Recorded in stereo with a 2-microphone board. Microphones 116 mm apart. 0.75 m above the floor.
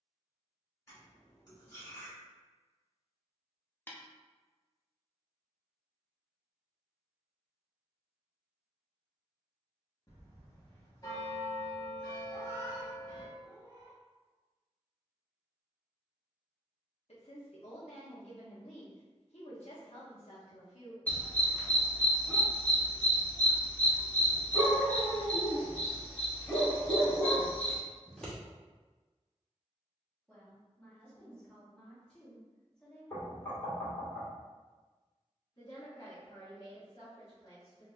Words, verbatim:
But since the old man had given him leave, he would just help himself to a few. Well, my husband is called Mark too, so they were. The Democratic Party made its suffrage pledge the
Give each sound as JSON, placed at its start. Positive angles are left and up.
{"t": 0.9, "sound": "cutlery clinking", "side_deg": 30, "distance_m": 1.8}
{"t": 3.9, "sound": "a snare drum", "side_deg": 15, "distance_m": 0.5}
{"t": 10.1, "sound": "a bell", "side_deg": 30, "distance_m": 1.5}
{"t": 12.3, "sound": "a cat meowing", "side_deg": -25, "distance_m": 1.2}
{"t": 17.1, "sound": "a woman speaking", "side_deg": 65, "distance_m": 1.1}
{"t": 21.1, "sound": "a dog barking", "side_deg": 15, "distance_m": 1.6}
{"t": 28.1, "sound": "scissors", "side_deg": 5, "distance_m": 1.1}
{"t": 30.3, "sound": "a woman speaking", "side_deg": 5, "distance_m": 1.3}
{"t": 33.1, "sound": "knocking", "side_deg": 25, "distance_m": 1.9}
{"t": 35.6, "sound": "a woman speaking", "side_deg": 40, "distance_m": 1.5}